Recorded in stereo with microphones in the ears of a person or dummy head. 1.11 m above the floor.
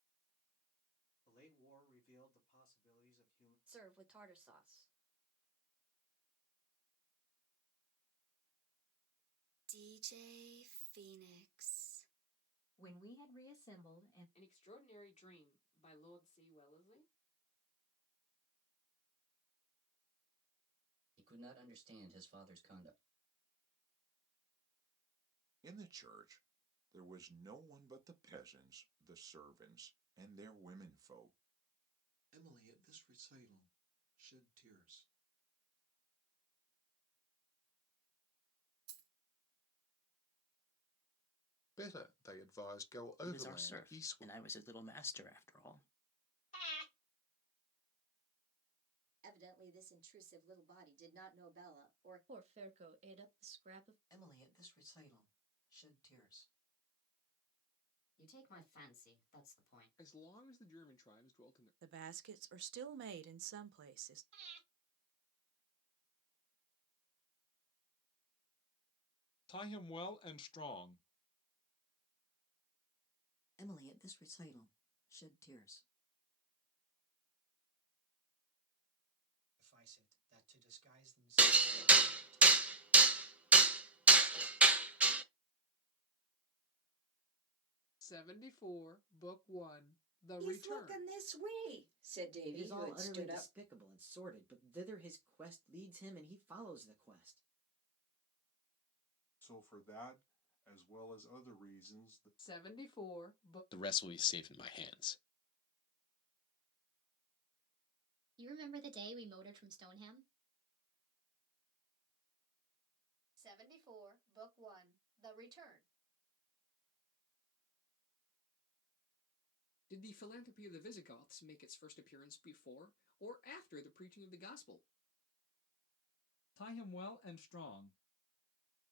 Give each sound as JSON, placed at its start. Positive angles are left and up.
{"t": 1.3, "sound": "a man speaking", "side_deg": 60, "distance_m": 1.8}
{"t": 3.7, "sound": "a woman speaking", "side_deg": 0, "distance_m": 0.9}
{"t": 9.7, "sound": "a woman speaking", "side_deg": -60, "distance_m": 1.1}
{"t": 12.8, "sound": "a woman speaking", "side_deg": 25, "distance_m": 1.2}
{"t": 14.3, "sound": "a woman speaking", "side_deg": 45, "distance_m": 1.7}
{"t": 21.2, "sound": "a man speaking", "side_deg": -45, "distance_m": 2.5}
{"t": 25.6, "sound": "a man speaking", "side_deg": -20, "distance_m": 0.7}
{"t": 32.3, "sound": "a man speaking", "side_deg": -45, "distance_m": 1.1}
{"t": 38.9, "sound": "a dropped coin", "side_deg": -60, "distance_m": 1.2}
{"t": 41.8, "sound": "a man speaking", "side_deg": 15, "distance_m": 0.8}
{"t": 43.2, "sound": "a man speaking", "side_deg": 10, "distance_m": 0.7}
{"t": 46.5, "sound": "breathing", "side_deg": 55, "distance_m": 2.0}
{"t": 49.2, "sound": "a woman speaking", "side_deg": -55, "distance_m": 2.5}
{"t": 52.3, "sound": "a woman speaking", "side_deg": -35, "distance_m": 0.8}
{"t": 54.1, "sound": "a man speaking", "side_deg": 30, "distance_m": 2.0}
{"t": 58.2, "sound": "a woman speaking", "side_deg": 60, "distance_m": 2.0}
{"t": 60.0, "sound": "a man speaking", "side_deg": 20, "distance_m": 0.5}
{"t": 61.8, "sound": "a woman speaking", "side_deg": -60, "distance_m": 0.7}
{"t": 64.3, "sound": "breathing", "side_deg": -50, "distance_m": 2.5}
{"t": 69.5, "sound": "a man speaking", "side_deg": 25, "distance_m": 0.6}
{"t": 73.6, "sound": "a man speaking", "side_deg": 20, "distance_m": 0.6}
{"t": 79.6, "sound": "a man speaking", "side_deg": -45, "distance_m": 2.5}
{"t": 81.4, "sound": "hammering", "side_deg": -10, "distance_m": 0.5}
{"t": 88.0, "sound": "a woman speaking", "side_deg": 20, "distance_m": 0.6}
{"t": 90.4, "sound": "a woman speaking", "side_deg": -40, "distance_m": 2.0}
{"t": 92.5, "sound": "a man speaking", "side_deg": -15, "distance_m": 0.7}
{"t": 99.4, "sound": "a man speaking", "side_deg": 20, "distance_m": 1.5}
{"t": 102.4, "sound": "a woman speaking", "side_deg": 35, "distance_m": 0.8}
{"t": 103.7, "sound": "a man speaking", "side_deg": 20, "distance_m": 0.5}
{"t": 108.4, "sound": "a woman speaking", "side_deg": -30, "distance_m": 1.3}
{"t": 113.4, "sound": "a woman speaking", "side_deg": -30, "distance_m": 2.0}
{"t": 119.9, "sound": "a man speaking", "side_deg": 45, "distance_m": 0.5}
{"t": 126.6, "sound": "a man speaking", "side_deg": 75, "distance_m": 0.6}